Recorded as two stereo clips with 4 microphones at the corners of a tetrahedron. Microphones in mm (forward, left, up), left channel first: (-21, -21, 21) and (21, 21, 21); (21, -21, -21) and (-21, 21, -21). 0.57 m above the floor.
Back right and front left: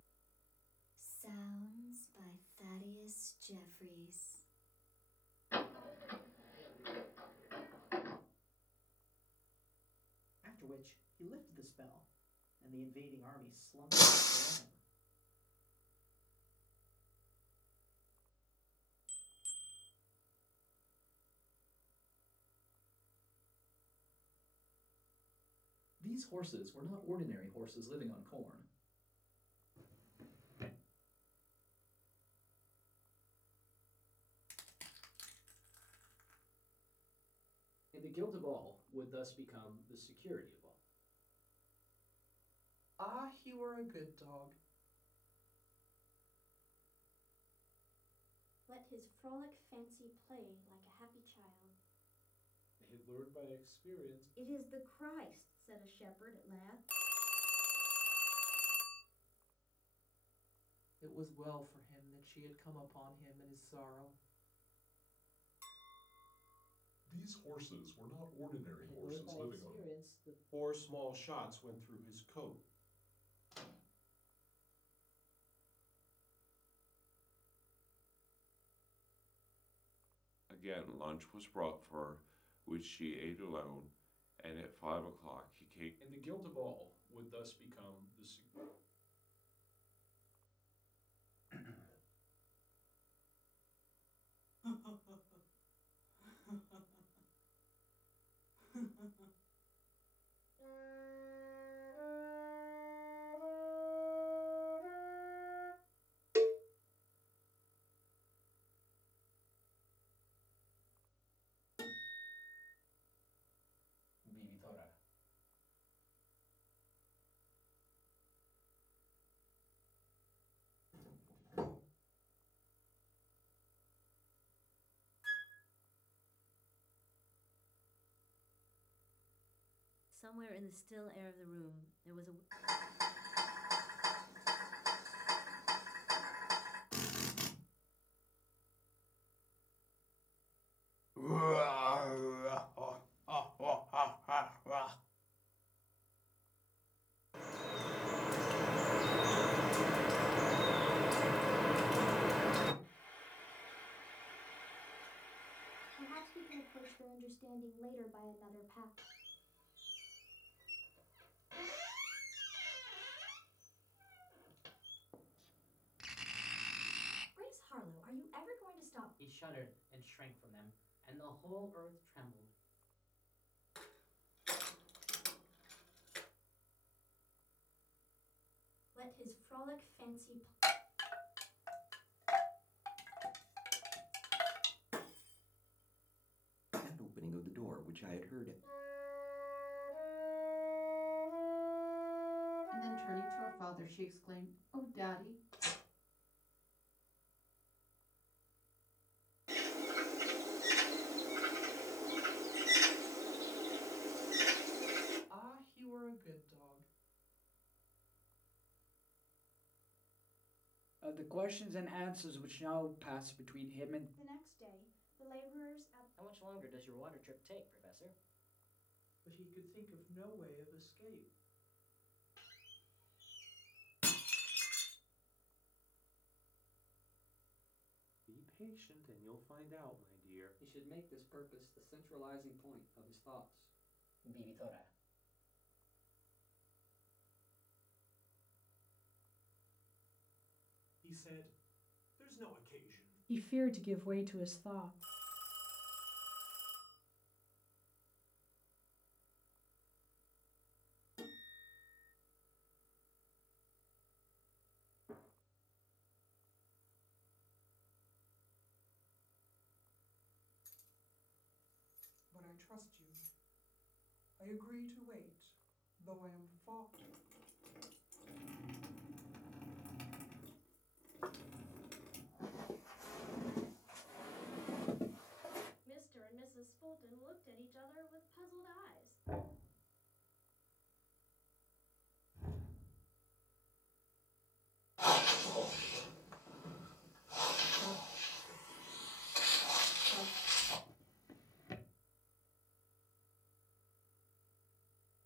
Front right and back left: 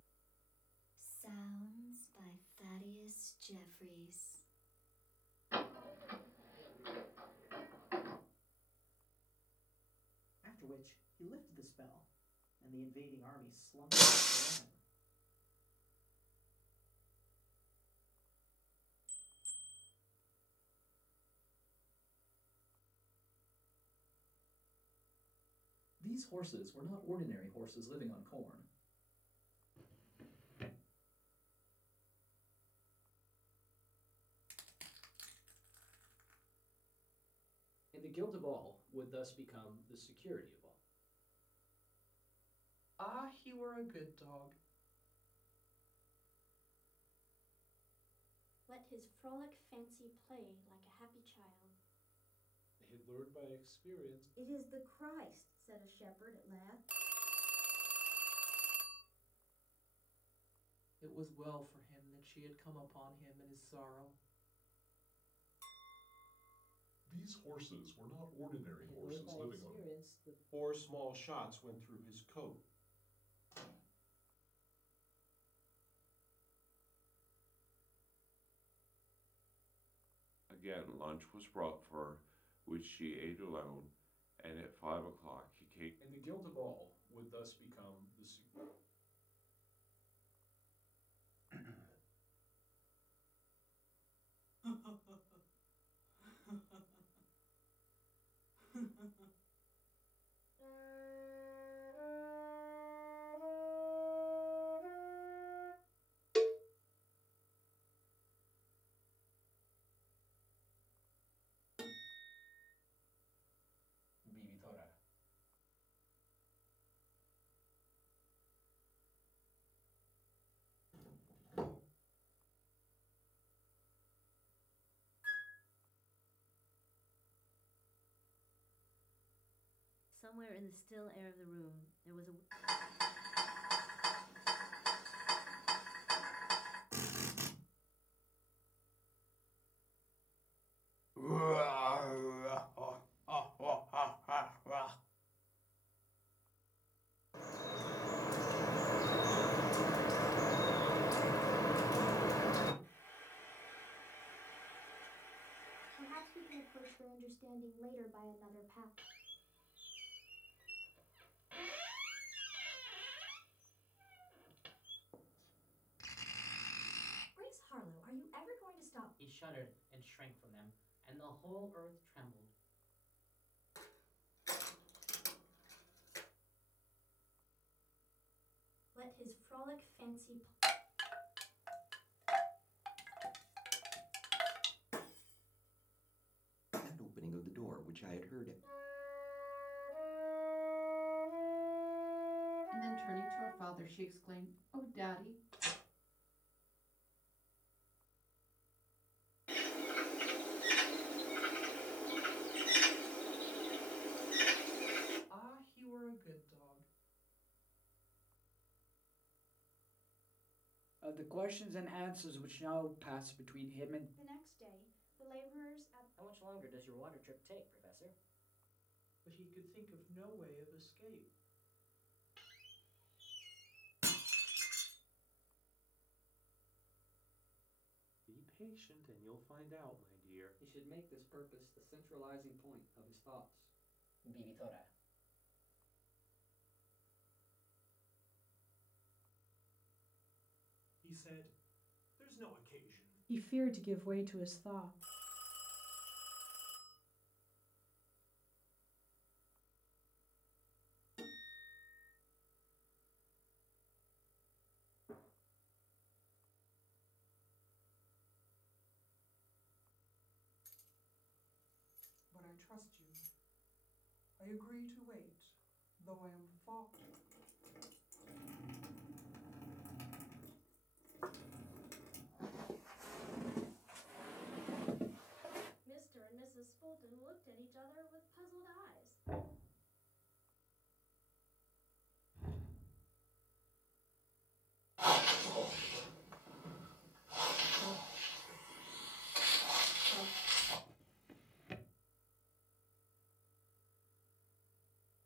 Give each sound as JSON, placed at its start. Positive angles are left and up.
{"t": 1.0, "sound": "a woman speaking", "azimuth_deg": 5, "distance_m": 3.0}
{"t": 5.5, "sound": "a door slam", "azimuth_deg": 180, "distance_m": 3.0}
{"t": 10.4, "sound": "a man speaking", "azimuth_deg": -10, "distance_m": 2.5}
{"t": 13.9, "sound": "breaking glass", "azimuth_deg": -130, "distance_m": 0.6}
{"t": 19.1, "sound": "a bell", "azimuth_deg": 130, "distance_m": 0.7}
{"t": 26.0, "sound": "a man speaking", "azimuth_deg": -15, "distance_m": 2.5}
{"t": 29.8, "sound": "a drawer", "azimuth_deg": 30, "distance_m": 1.5}
{"t": 34.5, "sound": "crushing", "azimuth_deg": -175, "distance_m": 1.2}
{"t": 37.9, "sound": "a man speaking", "azimuth_deg": 50, "distance_m": 1.2}
{"t": 43.0, "sound": "a woman speaking", "azimuth_deg": 25, "distance_m": 2.0}
{"t": 48.7, "sound": "a woman speaking", "azimuth_deg": 40, "distance_m": 1.3}
{"t": 52.8, "sound": "a man speaking", "azimuth_deg": -115, "distance_m": 1.6}
{"t": 54.4, "sound": "a woman speaking", "azimuth_deg": 165, "distance_m": 1.7}
{"t": 56.9, "sound": "a phone ringing", "azimuth_deg": -175, "distance_m": 0.5}
{"t": 61.0, "sound": "a woman speaking", "azimuth_deg": -130, "distance_m": 2.0}
{"t": 65.6, "sound": "a clink", "azimuth_deg": -5, "distance_m": 1.8}
{"t": 67.1, "sound": "a man speaking", "azimuth_deg": -150, "distance_m": 2.0}
{"t": 68.8, "sound": "a man speaking", "azimuth_deg": -100, "distance_m": 1.3}
{"t": 70.5, "sound": "a man speaking", "azimuth_deg": -110, "distance_m": 1.9}
{"t": 73.5, "sound": "a microwave", "azimuth_deg": -45, "distance_m": 1.2}
{"t": 80.5, "sound": "a man speaking", "azimuth_deg": 125, "distance_m": 0.7}
{"t": 86.0, "sound": "a man speaking", "azimuth_deg": -50, "distance_m": 1.8}
{"t": 88.5, "sound": "a whoosh", "azimuth_deg": -95, "distance_m": 1.7}
{"t": 91.5, "sound": "throat clearing", "azimuth_deg": 180, "distance_m": 1.9}
{"t": 94.6, "sound": "laughter", "azimuth_deg": -135, "distance_m": 3.5}
{"t": 100.6, "sound": "a flute", "azimuth_deg": -100, "distance_m": 1.4}
{"t": 106.3, "sound": "a cowbell", "azimuth_deg": 35, "distance_m": 0.5}
{"t": 111.8, "sound": "a guitar", "azimuth_deg": -145, "distance_m": 1.2}
{"t": 114.2, "sound": "a man speaking", "azimuth_deg": -145, "distance_m": 3.0}
{"t": 120.9, "sound": "a doorbell", "azimuth_deg": 40, "distance_m": 2.5}
{"t": 125.2, "sound": "a flute", "azimuth_deg": 145, "distance_m": 1.0}
{"t": 130.1, "sound": "a woman speaking", "azimuth_deg": -25, "distance_m": 0.6}
{"t": 132.5, "sound": "a rattle", "azimuth_deg": 30, "distance_m": 1.9}
{"t": 136.9, "sound": "a drill", "azimuth_deg": 160, "distance_m": 1.0}
{"t": 141.2, "sound": "laughter", "azimuth_deg": -80, "distance_m": 0.6}
{"t": 147.3, "sound": "dripping", "azimuth_deg": -45, "distance_m": 0.8}
{"t": 152.8, "sound": "frying", "azimuth_deg": -75, "distance_m": 1.3}
{"t": 156.0, "sound": "a woman speaking", "azimuth_deg": 180, "distance_m": 1.3}
{"t": 159.0, "sound": "a squeak", "azimuth_deg": 70, "distance_m": 0.9}
{"t": 165.1, "sound": "writing", "azimuth_deg": -35, "distance_m": 0.7}
{"t": 167.4, "sound": "a woman speaking", "azimuth_deg": -15, "distance_m": 2.5}
{"t": 169.2, "sound": "a man speaking", "azimuth_deg": -120, "distance_m": 2.5}
{"t": 173.8, "sound": "crushing", "azimuth_deg": -55, "distance_m": 1.4}
{"t": 178.9, "sound": "a woman speaking", "azimuth_deg": -175, "distance_m": 3.0}
{"t": 180.6, "sound": "a chime", "azimuth_deg": -140, "distance_m": 1.0}
{"t": 184.9, "sound": "breaking glass", "azimuth_deg": -5, "distance_m": 1.4}
{"t": 186.8, "sound": "a man speaking", "azimuth_deg": 15, "distance_m": 0.8}
{"t": 188.6, "sound": "a flute", "azimuth_deg": -160, "distance_m": 2.0}
{"t": 192.7, "sound": "a woman speaking", "azimuth_deg": -110, "distance_m": 2.5}
{"t": 195.5, "sound": "tearing paper", "azimuth_deg": -140, "distance_m": 2.0}
{"t": 199.5, "sound": "a bird", "azimuth_deg": 20, "distance_m": 1.6}
{"t": 205.3, "sound": "a woman speaking", "azimuth_deg": -15, "distance_m": 2.5}
{"t": 211.0, "sound": "a man speaking", "azimuth_deg": 95, "distance_m": 0.8}
{"t": 214.2, "sound": "a woman speaking", "azimuth_deg": -125, "distance_m": 1.9}
{"t": 216.2, "sound": "a man speaking", "azimuth_deg": 105, "distance_m": 1.0}
{"t": 219.2, "sound": "a woman speaking", "azimuth_deg": -145, "distance_m": 3.0}
{"t": 222.4, "sound": "a squeak", "azimuth_deg": -130, "distance_m": 1.2}
{"t": 224.0, "sound": "dishes clattering", "azimuth_deg": 170, "distance_m": 1.9}
{"t": 228.3, "sound": "a man speaking", "azimuth_deg": 75, "distance_m": 0.8}
{"t": 230.6, "sound": "a man speaking", "azimuth_deg": 180, "distance_m": 1.3}
{"t": 234.2, "sound": "a man speaking", "azimuth_deg": 35, "distance_m": 2.5}
{"t": 241.0, "sound": "a man speaking", "azimuth_deg": -95, "distance_m": 2.0}
{"t": 243.3, "sound": "a woman speaking", "azimuth_deg": 100, "distance_m": 0.7}
{"t": 245.0, "sound": "a phone ringing", "azimuth_deg": -100, "distance_m": 2.0}
{"t": 251.2, "sound": "a guitar", "azimuth_deg": -120, "distance_m": 1.7}
{"t": 255.1, "sound": "a gunshot", "azimuth_deg": -15, "distance_m": 2.5}
{"t": 260.6, "sound": "keys jangling", "azimuth_deg": -130, "distance_m": 1.6}
{"t": 262.3, "sound": "a woman speaking", "azimuth_deg": 0, "distance_m": 2.5}
{"t": 266.9, "sound": "dripping", "azimuth_deg": -60, "distance_m": 2.0}
{"t": 271.2, "sound": "footsteps", "azimuth_deg": -80, "distance_m": 0.9}
{"t": 275.9, "sound": "a woman speaking", "azimuth_deg": 170, "distance_m": 1.9}
{"t": 279.3, "sound": "a thud", "azimuth_deg": 75, "distance_m": 0.7}
{"t": 285.0, "sound": "breathing", "azimuth_deg": -165, "distance_m": 2.5}
{"t": 290.9, "sound": "a drawer", "azimuth_deg": -130, "distance_m": 0.6}